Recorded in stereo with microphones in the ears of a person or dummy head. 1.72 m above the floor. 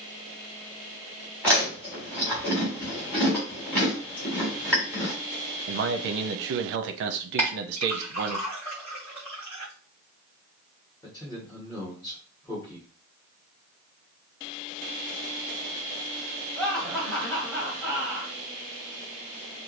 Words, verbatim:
In my opinion, the true and healthy constitution of the state is one... Attendant unknowns, Pokey.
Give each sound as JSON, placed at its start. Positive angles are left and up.
{"t": 1.4, "sound": "chewing", "side_deg": 0, "distance_m": 3.0}
{"t": 5.7, "sound": "a man speaking", "side_deg": -60, "distance_m": 0.6}
{"t": 7.4, "sound": "a clink", "side_deg": 5, "distance_m": 3.0}
{"t": 11.0, "sound": "a man speaking", "side_deg": 15, "distance_m": 2.5}
{"t": 16.6, "sound": "laughter", "side_deg": 0, "distance_m": 2.5}